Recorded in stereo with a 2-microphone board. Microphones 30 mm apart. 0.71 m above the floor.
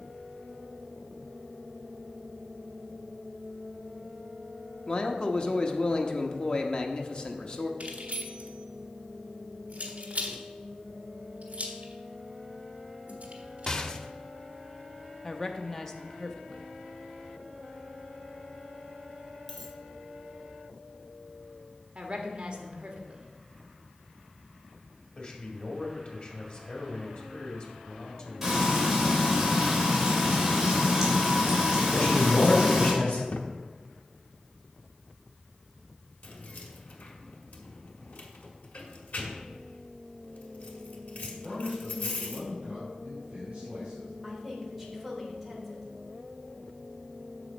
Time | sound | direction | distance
4.9 | a man speaking | 35° left (ahead or behind) | 0.9 m
7.8 | keys jangling | 55° right (ahead or behind) | 1.1 m
13.7 | a rattle | 25° left (ahead or behind) | 0.6 m
15.2 | a woman speaking | 20° left (ahead or behind) | 0.6 m
19.5 | a dropped coin | centre (ahead or behind) | 1.9 m
21.9 | a woman speaking | 35° right (ahead or behind) | 1.5 m
25.1 | a man speaking | 45° left (ahead or behind) | 1.7 m
28.4 | frying | 10° right (ahead or behind) | 3.5 m
31.9 | a man speaking | 65° left (ahead or behind) | 3 m
33.3 | a thud | 75° left (ahead or behind) | 0.8 m
36.2 | keys jangling | 75° left (ahead or behind) | 1.5 m
41.4 | a man speaking | 30° right (ahead or behind) | 3.5 m
44.2 | a woman speaking | centre (ahead or behind) | 2.5 m